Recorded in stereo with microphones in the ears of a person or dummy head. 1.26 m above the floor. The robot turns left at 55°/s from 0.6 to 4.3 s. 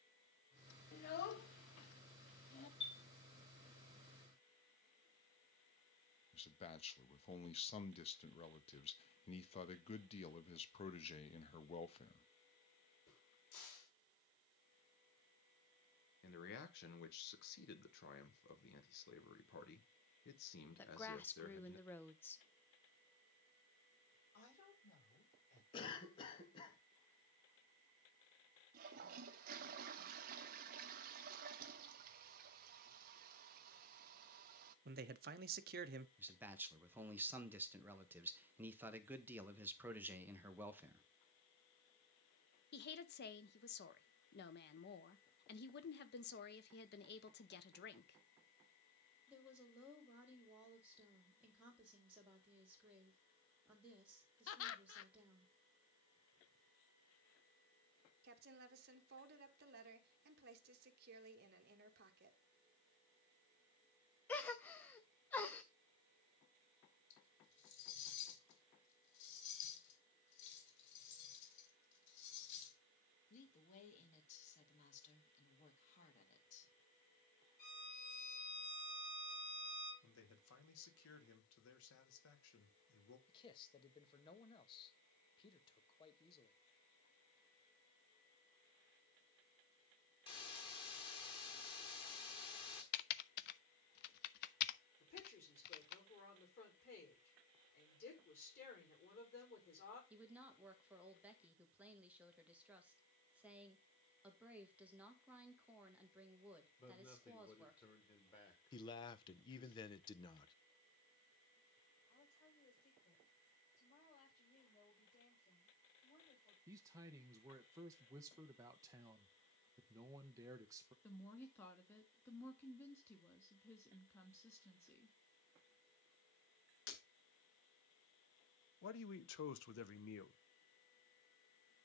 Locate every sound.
0.9 s a child speaking: 45° left (ahead or behind), 0.8 m; by 2.7 s 35° left (ahead or behind), 0.8 m
2.8 s a chime: 30° left (ahead or behind), 2 m; by 3.0 s 40° left (ahead or behind), 2 m
6.3 s a man speaking: 35° left (ahead or behind), 0.7 m
13.1 s a crack: 60° left (ahead or behind), 4 m
16.2 s a man speaking: 55° left (ahead or behind), 1.1 m
20.8 s a woman speaking: 10° left (ahead or behind), 0.8 m
24.3 s a woman speaking: 55° left (ahead or behind), 5.5 m
25.7 s a cough: 30° left (ahead or behind), 2 m
28.7 s a toilet flushing: 50° right (ahead or behind), 0.7 m
34.9 s a man speaking: 50° right (ahead or behind), 0.7 m
36.2 s a man speaking: 10° right (ahead or behind), 1.1 m
42.7 s a woman speaking: 55° left (ahead or behind), 0.9 m
49.3 s a woman speaking: 10° right (ahead or behind), 3 m
54.5 s laughter: 70° left (ahead or behind), 0.9 m
58.2 s a woman speaking: 60° right (ahead or behind), 1.5 m
64.3 s a gasp: 10° left (ahead or behind), 0.9 m
67.1 s cutlery clinking: 70° left (ahead or behind), 2.5 m
73.3 s a woman speaking: 40° left (ahead or behind), 1.9 m
77.6 s a violin: 50° left (ahead or behind), 5.5 m
80.0 s a man speaking: 80° left, 2.5 m
83.3 s a man speaking: 30° left (ahead or behind), 1.2 m
90.3 s a hiss: 30° left (ahead or behind), 1.7 m
92.9 s typing on a keyboard: 55° left (ahead or behind), 0.6 m
95.0 s a woman speaking: 50° left (ahead or behind), 4.5 m
100.1 s a woman speaking: 10° right (ahead or behind), 1.8 m
106.8 s a man speaking: 25° left (ahead or behind), 1.4 m
108.7 s a man speaking: 25° left (ahead or behind), 0.8 m
112.1 s a woman speaking: 50° left (ahead or behind), 5.5 m
116.7 s a man speaking: 20° right (ahead or behind), 0.7 m
121.0 s a woman speaking: 15° left (ahead or behind), 1.8 m
126.9 s breaking glass: 65° left (ahead or behind), 2.0 m
128.8 s a man speaking: 70° left (ahead or behind), 0.7 m